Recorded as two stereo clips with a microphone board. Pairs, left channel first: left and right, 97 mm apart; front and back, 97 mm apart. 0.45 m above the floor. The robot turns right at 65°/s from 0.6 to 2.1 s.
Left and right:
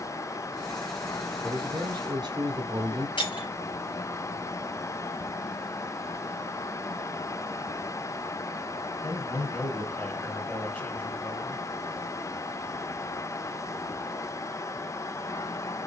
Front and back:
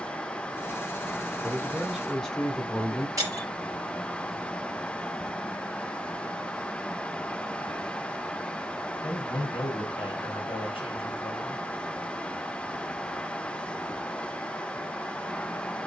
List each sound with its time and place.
1.4 s a man speaking: 130° right, 1.0 m; by 3.1 s 85° right, 1.0 m
3.2 s breaking glass: 120° left, 3 m
9.0 s a man speaking: 15° left, 2 m